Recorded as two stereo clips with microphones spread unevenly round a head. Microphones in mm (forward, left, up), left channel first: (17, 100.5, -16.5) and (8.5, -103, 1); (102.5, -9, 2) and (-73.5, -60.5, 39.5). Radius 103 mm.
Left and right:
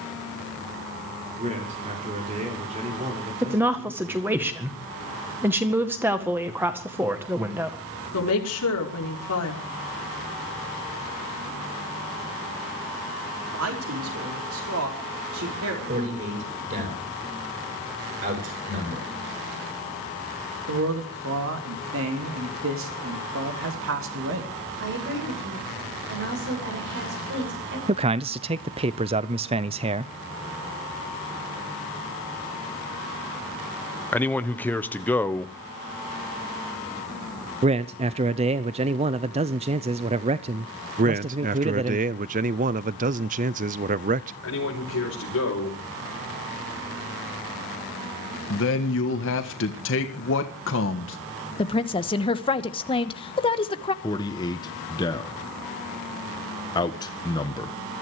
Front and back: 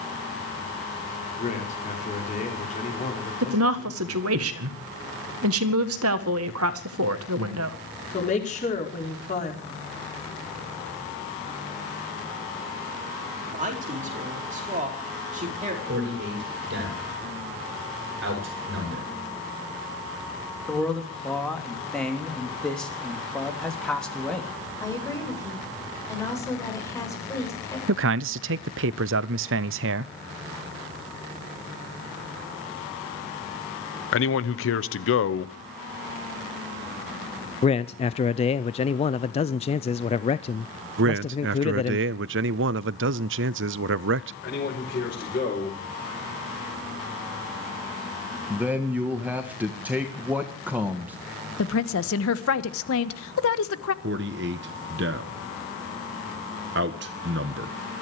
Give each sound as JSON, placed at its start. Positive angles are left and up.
{"t": 1.4, "sound": "a man speaking", "azimuth_deg": -35, "distance_m": 6.0}
{"t": 3.4, "sound": "a woman speaking", "azimuth_deg": -175, "distance_m": 1.7}
{"t": 8.1, "sound": "a woman speaking", "azimuth_deg": 75, "distance_m": 4.5}
{"t": 13.5, "sound": "a man speaking", "azimuth_deg": -115, "distance_m": 5.0}
{"t": 15.9, "sound": "a man speaking", "azimuth_deg": -140, "distance_m": 7.0}
{"t": 20.7, "sound": "a man speaking", "azimuth_deg": -70, "distance_m": 3.0}
{"t": 24.8, "sound": "a woman speaking", "azimuth_deg": -60, "distance_m": 7.0}
{"t": 27.9, "sound": "a man speaking", "azimuth_deg": -155, "distance_m": 0.6}
{"t": 34.1, "sound": "a man speaking", "azimuth_deg": 5, "distance_m": 1.1}
{"t": 37.6, "sound": "a man speaking", "azimuth_deg": -45, "distance_m": 0.5}
{"t": 41.0, "sound": "a man speaking", "azimuth_deg": -145, "distance_m": 0.6}
{"t": 44.4, "sound": "a man speaking", "azimuth_deg": 70, "distance_m": 5.5}
{"t": 48.5, "sound": "a man speaking", "azimuth_deg": 120, "distance_m": 1.5}
{"t": 51.6, "sound": "a woman speaking", "azimuth_deg": 20, "distance_m": 1.3}
{"t": 54.0, "sound": "a man speaking", "azimuth_deg": 160, "distance_m": 1.4}